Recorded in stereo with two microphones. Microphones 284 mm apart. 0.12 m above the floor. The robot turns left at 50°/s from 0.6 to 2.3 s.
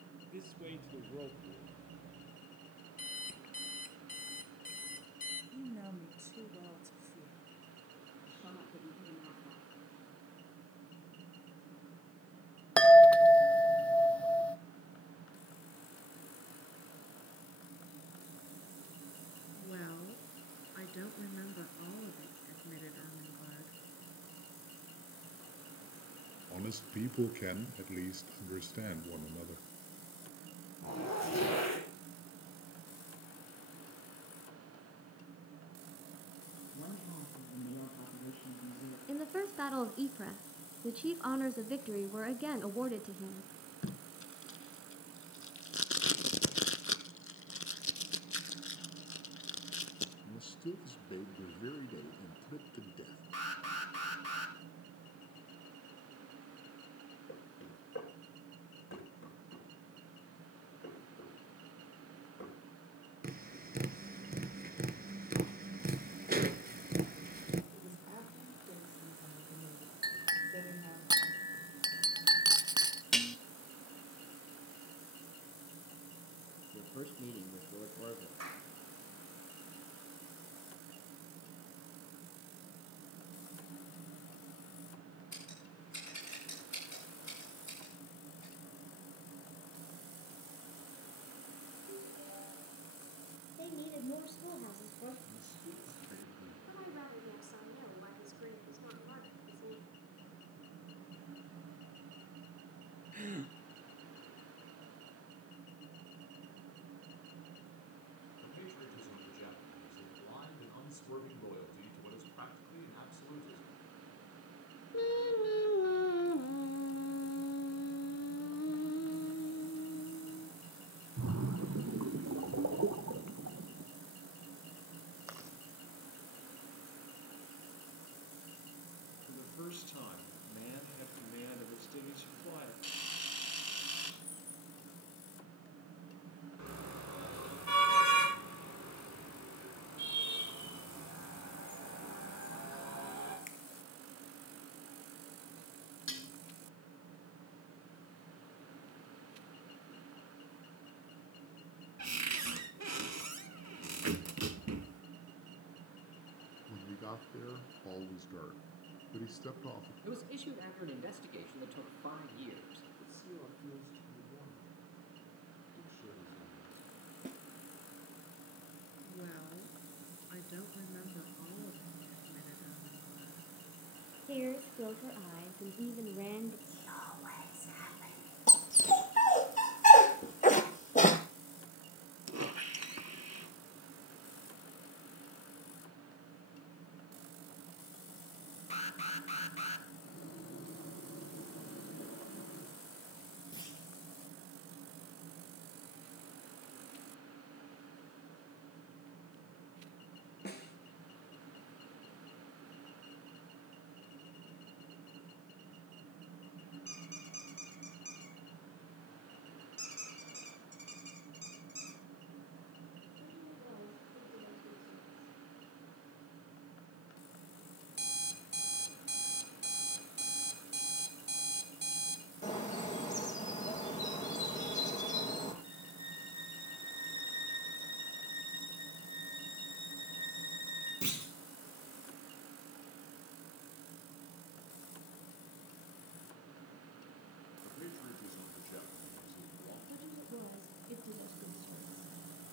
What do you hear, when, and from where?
0.3 s a man speaking: 145° right, 2 m; by 1.7 s 160° left, 2 m
3.0 s an alarm clock: 30° left (ahead or behind), 1.1 m
5.5 s a woman speaking: 10° right (ahead or behind), 2.0 m
8.2 s a woman speaking: 10° right (ahead or behind), 5 m
12.8 s a chime: 5° left (ahead or behind), 0.7 m
19.6 s a woman speaking: 45° left (ahead or behind), 2.0 m
26.5 s a man speaking: 30° right (ahead or behind), 1.4 m
30.8 s a zipper: 65° left (ahead or behind), 7 m
36.7 s a man speaking: 60° left (ahead or behind), 3 m
39.1 s a woman speaking: 5° right (ahead or behind), 1.2 m
43.8 s tape being pulled: 50° left (ahead or behind), 0.8 m
50.2 s a man speaking: 20° left (ahead or behind), 1.2 m
53.3 s an alarm: 60° right (ahead or behind), 3.5 m
57.3 s knocking: 50° left (ahead or behind), 10 m
63.2 s tapping: 30° right (ahead or behind), 0.9 m
67.7 s a woman speaking: 25° right (ahead or behind), 8 m
70.0 s a clink: 15° right (ahead or behind), 0.7 m
73.1 s dishes clattering: centre (ahead or behind), 1.6 m
76.7 s a man speaking: 20° left (ahead or behind), 1.6 m
78.4 s a clap: 60° right (ahead or behind), 7 m
85.3 s scissors: 75° left (ahead or behind), 8.5 m
91.9 s a ringtone: 70° right (ahead or behind), 9 m
93.6 s a woman speaking: 35° left (ahead or behind), 3.5 m
95.2 s a man speaking: 55° right (ahead or behind), 6 m
96.7 s a woman speaking: 70° right (ahead or behind), 6 m
103.1 s a gasp: 30° right (ahead or behind), 2.0 m
108.4 s a man speaking: 80° left, 8 m
114.9 s singing: 60° left (ahead or behind), 1.8 m
121.2 s a splash: 75° right (ahead or behind), 1.1 m
125.3 s chewing: 10° right (ahead or behind), 3 m
129.3 s a man speaking: 60° left (ahead or behind), 3.5 m
132.8 s a camera shutter: 55° left (ahead or behind), 3 m
134.2 s keys jangling: 65° left (ahead or behind), 3.5 m
136.6 s a car horn: 75° right (ahead or behind), 9 m
143.5 s a finger snap: 30° left (ahead or behind), 1.5 m
146.1 s dishes clattering: 45° left (ahead or behind), 3 m
152.0 s a cupboard door: 70° right (ahead or behind), 0.9 m
156.7 s a man speaking: 15° left (ahead or behind), 1.6 m
160.0 s a man speaking: 50° right (ahead or behind), 4 m
163.0 s a man speaking: 10° right (ahead or behind), 5.5 m
167.2 s a snare drum: 25° right (ahead or behind), 0.8 m
169.0 s a woman speaking: 45° left (ahead or behind), 2 m
174.3 s a woman speaking: 5° right (ahead or behind), 3 m
176.7 s whispering: 10° left (ahead or behind), 7.5 m
178.5 s a dog barking: 25° left (ahead or behind), 1.6 m
182.3 s a squeak: 60° right (ahead or behind), 1.8 m
188.7 s an alarm: 25° left (ahead or behind), 1.4 m
190.0 s breathing: 60° left (ahead or behind), 5.5 m
193.5 s a clunk: 15° left (ahead or behind), 6 m
200.4 s a snare drum: 35° left (ahead or behind), 2 m
206.9 s a squeak: 40° right (ahead or behind), 5 m
213.2 s a woman speaking: 55° right (ahead or behind), 9 m
218.0 s an alarm clock: 35° right (ahead or behind), 1.9 m
222.4 s a bird: 25° left (ahead or behind), 5 m
225.6 s a violin: 75° left (ahead or behind), 5.5 m
231.0 s a clunk: 85° right, 4 m
237.6 s a man speaking: 65° left (ahead or behind), 5 m
239.9 s a woman speaking: 65° right (ahead or behind), 3.5 m